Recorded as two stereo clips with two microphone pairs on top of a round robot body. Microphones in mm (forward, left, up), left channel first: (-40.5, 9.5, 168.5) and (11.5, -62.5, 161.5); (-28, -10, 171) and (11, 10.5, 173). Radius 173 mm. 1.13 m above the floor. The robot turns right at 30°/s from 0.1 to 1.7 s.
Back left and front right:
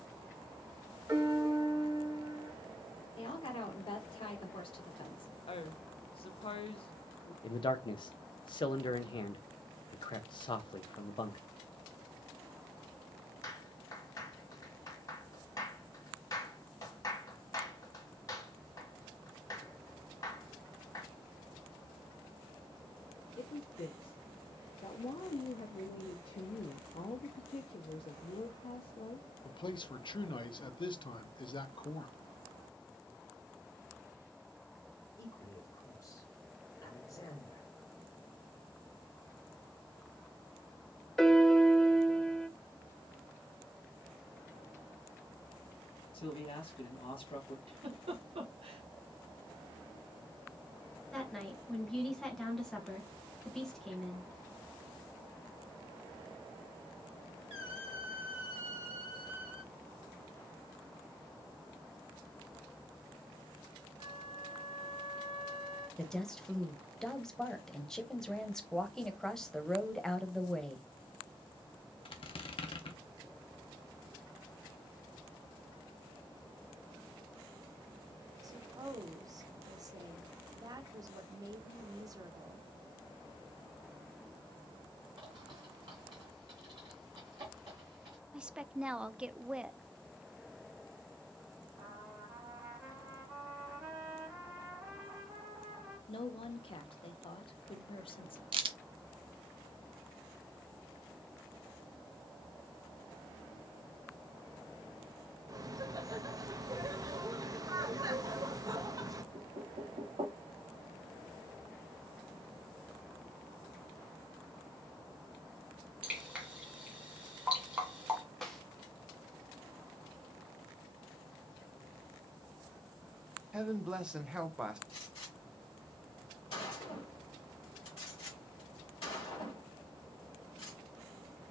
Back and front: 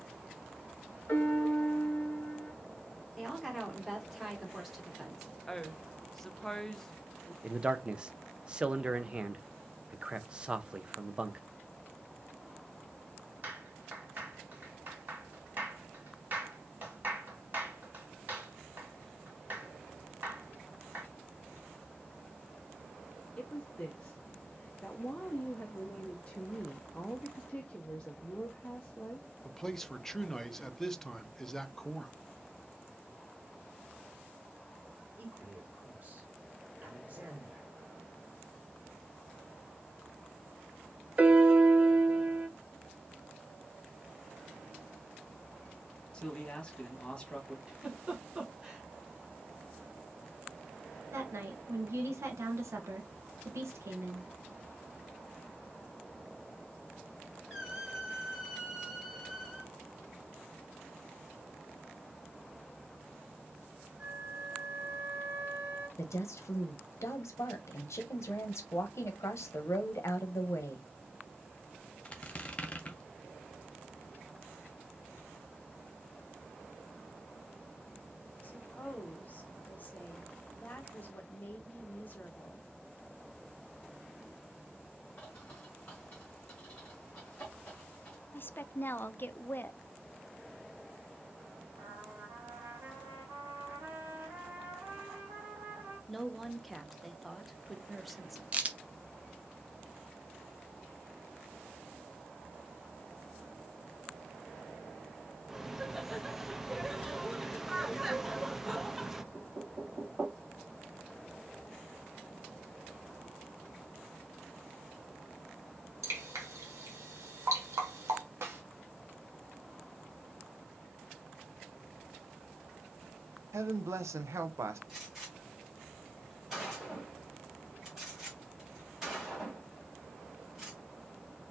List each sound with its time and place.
1.1 s a piano: 110° right, 1.8 m; by 2.5 s 90° right, 1.8 m
3.2 s a woman speaking: 110° left, 1.9 m
5.5 s a woman speaking: 125° left, 0.7 m
7.4 s a man speaking: 95° left, 0.5 m
13.4 s a clap: 75° left, 2.5 m
23.4 s a woman speaking: 145° left, 0.5 m
29.4 s a man speaking: 130° left, 0.6 m
35.2 s a man speaking: 75° left, 2 m
41.2 s a piano: 35° left, 0.7 m
46.1 s a man speaking: 140° left, 1.6 m
47.7 s a giggle: 45° right, 0.9 m
51.1 s a woman speaking: 40° left, 0.8 m
57.5 s a squeak: 55° right, 1.4 m
64.0 s a flute: 30° right, 2 m
66.0 s a woman speaking: 150° right, 0.8 m
72.0 s a squeak: 145° left, 0.5 m
78.4 s a woman speaking: 105° right, 0.8 m
85.2 s a bird: 90° right, 1.1 m
88.3 s a woman speaking: 130° right, 0.5 m
91.8 s a trumpet: 20° left, 0.8 m
96.1 s a woman speaking: 115° left, 0.7 m
98.5 s a crack: 35° right, 0.6 m
105.5 s laughter: 55° right, 0.8 m
109.3 s knocking: 40° right, 1.0 m
116.0 s dripping: 25° left, 1.3 m
118.4 s a snare drum: 40° left, 1.2 m
123.5 s a man speaking: 25° left, 0.5 m
124.9 s a gunshot: 105° left, 1.5 m